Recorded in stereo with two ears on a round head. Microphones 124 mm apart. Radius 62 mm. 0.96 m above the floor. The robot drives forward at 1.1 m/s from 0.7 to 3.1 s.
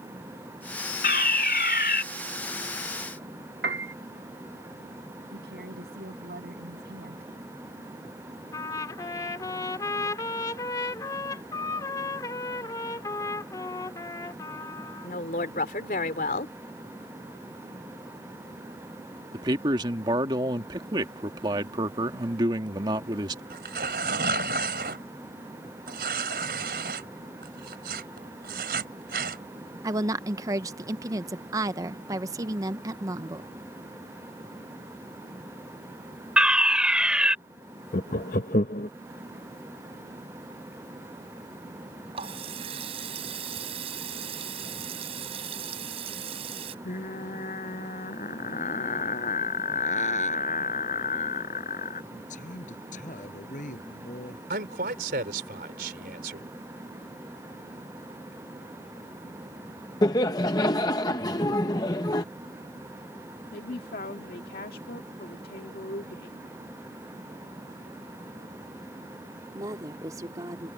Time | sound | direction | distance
1.0 | a fire alarm | 70° left (ahead or behind) | ?
3.6 | a piano | 85° right | ?
5.3 | a woman speaking | 80° right | ?
8.5 | a trumpet | 25° left (ahead or behind) | ?
15.0 | a woman speaking | 65° left (ahead or behind) | ?
19.3 | a man speaking | 30° right (ahead or behind) | ?
23.5 | tearing paper | 75° right (ahead or behind) | ?
29.8 | a woman speaking | 25° right (ahead or behind) | ?
36.4 | a fire alarm | 5° right (ahead or behind) | ?
37.9 | laughter | 60° left (ahead or behind) | ?
42.1 | a running tap | 40° right (ahead or behind) | ?
46.9 | frying | 60° left (ahead or behind) | ?
52.1 | a man speaking | 55° left (ahead or behind) | ?
54.5 | a man speaking | 75° right (ahead or behind) | ?
60.0 | laughter | 30° left (ahead or behind) | ?
63.5 | a man speaking | 75° left (ahead or behind) | ?
69.5 | a woman speaking | 25° right (ahead or behind) | ?